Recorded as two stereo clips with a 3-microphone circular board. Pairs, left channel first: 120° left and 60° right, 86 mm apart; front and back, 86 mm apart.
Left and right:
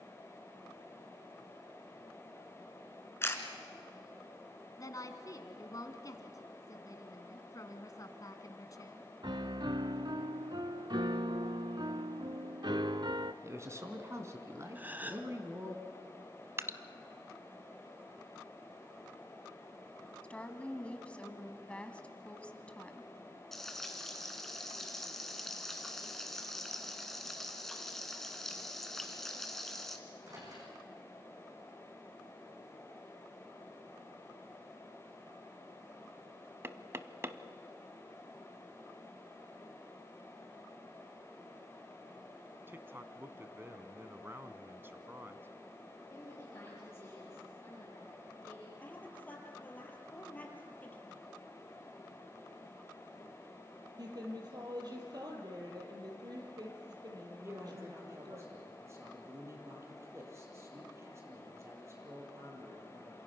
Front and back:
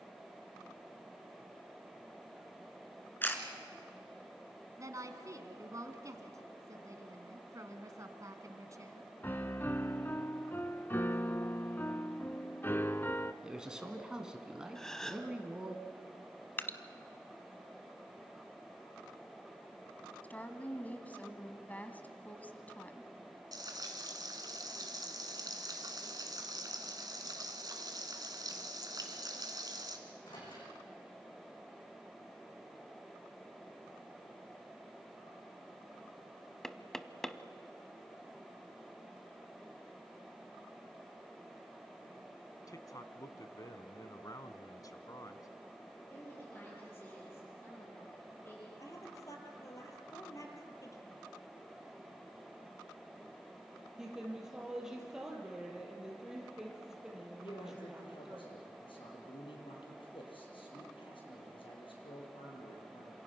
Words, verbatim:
Then I fear you won't get it, said Lady Linda, throwing herself back in her chair. There's a solid house if you like, very warm. Starling leaps over vast forks of time. Tick-Tock looked at them and then around him in surprise. Really nice to see you so funny. I haven't slept for the last four nights thinking. He's in mythology celebrated in the three faces beneath the ocean. Saw gloomy mountain cliffs, steep castles, and explore armor.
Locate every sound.
3.2 s a camera shutter: 65° left, 2.5 m
4.8 s a woman speaking: 145° left, 2 m
9.2 s a piano: 65° right, 0.6 m
13.4 s a man speaking: 100° right, 2.5 m
14.8 s a gasp: 75° right, 1.1 m
16.6 s dripping: 45° right, 0.9 m
20.2 s a woman speaking: 55° left, 1.7 m
23.5 s frying: 155° right, 2.5 m
30.1 s a microwave: 15° right, 9 m
36.6 s knocking: 80° right, 0.7 m
42.7 s a man speaking: 10° right, 1.3 m
46.0 s a woman speaking: 60° left, 6 m
48.8 s a woman speaking: 50° left, 4 m
54.0 s a woman speaking: 95° right, 4.5 m
57.4 s a man speaking: 5° right, 5.5 m